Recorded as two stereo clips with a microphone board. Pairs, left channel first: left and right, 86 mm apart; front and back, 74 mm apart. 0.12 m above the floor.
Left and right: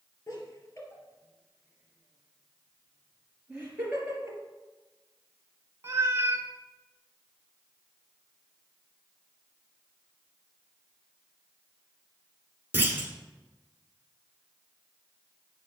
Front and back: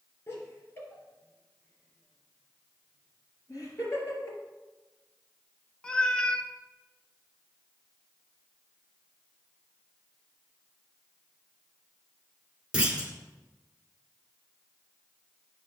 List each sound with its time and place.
0.3 s laughter: 45° left, 3 m; by 4.4 s 35° right, 2.5 m
5.8 s a cat meowing: 70° right, 0.5 m
12.7 s a clunk: 125° right, 1.2 m